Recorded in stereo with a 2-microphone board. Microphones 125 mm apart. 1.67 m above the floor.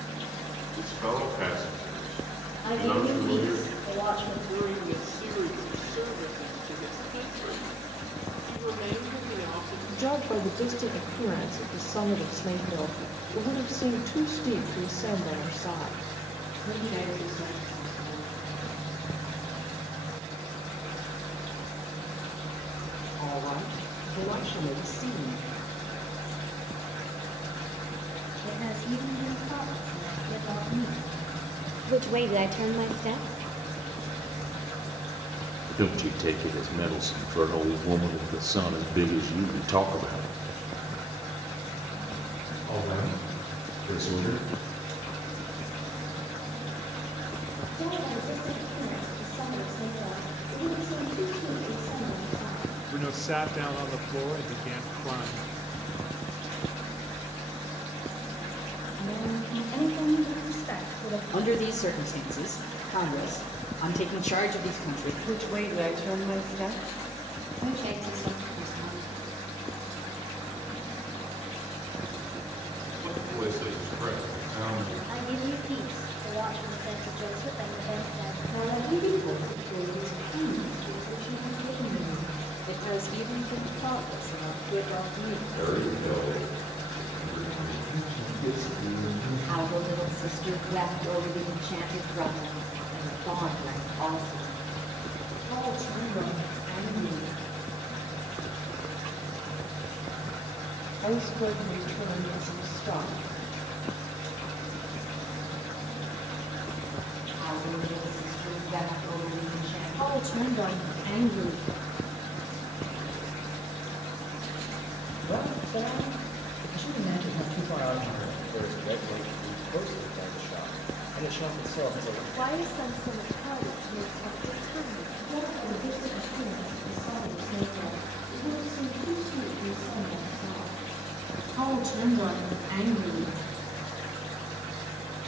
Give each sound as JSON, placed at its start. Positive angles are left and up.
{"t": 0.8, "sound": "a man speaking", "side_deg": -10, "distance_m": 3.5}
{"t": 2.6, "sound": "a woman speaking", "side_deg": 55, "distance_m": 3.5}
{"t": 4.5, "sound": "a woman speaking", "side_deg": -70, "distance_m": 0.9}
{"t": 9.9, "sound": "a woman speaking", "side_deg": 25, "distance_m": 0.8}
{"t": 16.6, "sound": "a woman speaking", "side_deg": 40, "distance_m": 3.0}
{"t": 23.2, "sound": "a woman speaking", "side_deg": 65, "distance_m": 0.9}
{"t": 28.4, "sound": "a woman speaking", "side_deg": 10, "distance_m": 2.0}
{"t": 31.9, "sound": "a woman speaking", "side_deg": -85, "distance_m": 0.5}
{"t": 35.8, "sound": "a man speaking", "side_deg": -30, "distance_m": 0.7}
{"t": 42.7, "sound": "a man speaking", "side_deg": 65, "distance_m": 5.0}
{"t": 47.7, "sound": "a woman speaking", "side_deg": 35, "distance_m": 5.0}
{"t": 52.9, "sound": "a man speaking", "side_deg": 0, "distance_m": 0.5}
{"t": 59.0, "sound": "a woman speaking", "side_deg": 20, "distance_m": 1.1}
{"t": 61.3, "sound": "a man speaking", "side_deg": 70, "distance_m": 0.7}
{"t": 65.2, "sound": "a woman speaking", "side_deg": 5, "distance_m": 1.4}
{"t": 67.6, "sound": "a woman speaking", "side_deg": -65, "distance_m": 2.0}
{"t": 73.0, "sound": "a man speaking", "side_deg": -20, "distance_m": 4.0}
{"t": 75.1, "sound": "a woman speaking", "side_deg": -10, "distance_m": 2.5}
{"t": 78.5, "sound": "a woman speaking", "side_deg": 55, "distance_m": 3.0}
{"t": 82.7, "sound": "a woman speaking", "side_deg": 50, "distance_m": 0.8}
{"t": 85.5, "sound": "a man speaking", "side_deg": 80, "distance_m": 5.0}
{"t": 87.9, "sound": "a man speaking", "side_deg": 75, "distance_m": 3.5}
{"t": 89.5, "sound": "a woman speaking", "side_deg": -10, "distance_m": 1.2}
{"t": 95.5, "sound": "a woman speaking", "side_deg": 75, "distance_m": 3.5}
{"t": 101.0, "sound": "a woman speaking", "side_deg": 85, "distance_m": 1.5}
{"t": 107.4, "sound": "a woman speaking", "side_deg": -10, "distance_m": 3.0}
{"t": 110.0, "sound": "a woman speaking", "side_deg": 50, "distance_m": 1.5}
{"t": 115.3, "sound": "a man speaking", "side_deg": 60, "distance_m": 1.2}
{"t": 118.5, "sound": "a man speaking", "side_deg": 70, "distance_m": 1.2}
{"t": 122.3, "sound": "a woman speaking", "side_deg": 35, "distance_m": 0.7}
{"t": 125.2, "sound": "a woman speaking", "side_deg": 30, "distance_m": 3.0}
{"t": 131.6, "sound": "a woman speaking", "side_deg": -35, "distance_m": 2.5}